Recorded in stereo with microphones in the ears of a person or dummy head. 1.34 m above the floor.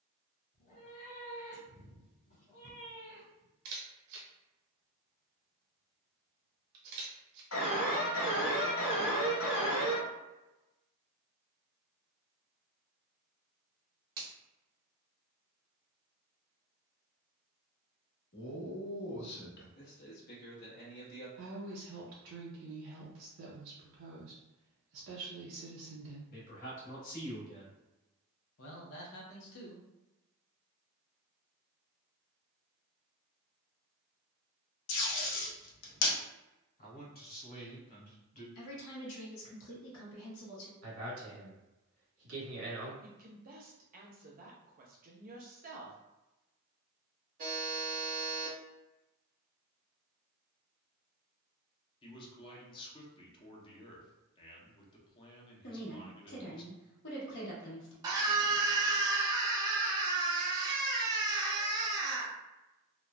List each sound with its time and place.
0.5 s a cat meowing: 45° left (ahead or behind), 1.3 m
3.6 s a camera shutter: 65° right (ahead or behind), 0.9 m
7.5 s an alarm: 65° left (ahead or behind), 1.4 m
14.2 s a finger snap: 70° right (ahead or behind), 1.1 m
18.3 s a man speaking: 60° left (ahead or behind), 1.2 m
19.8 s a man speaking: 55° left (ahead or behind), 0.8 m
21.4 s a woman speaking: 75° right (ahead or behind), 0.6 m
26.3 s a man speaking: 50° left (ahead or behind), 1.3 m
28.6 s a man speaking: 70° left (ahead or behind), 0.6 m
34.9 s tape being pulled: 90° left, 0.9 m
36.8 s a man speaking: 45° left (ahead or behind), 0.9 m
38.5 s a woman speaking: 80° left, 1.5 m
40.8 s a man speaking: 85° right, 1.4 m
43.0 s a woman speaking: 45° right (ahead or behind), 0.7 m
47.4 s a buzzer: 35° right (ahead or behind), 0.9 m
52.0 s a man speaking: 30° left (ahead or behind), 0.8 m
55.6 s a woman speaking: 60° left (ahead or behind), 1.1 m
58.0 s a scream: 20° right (ahead or behind), 0.6 m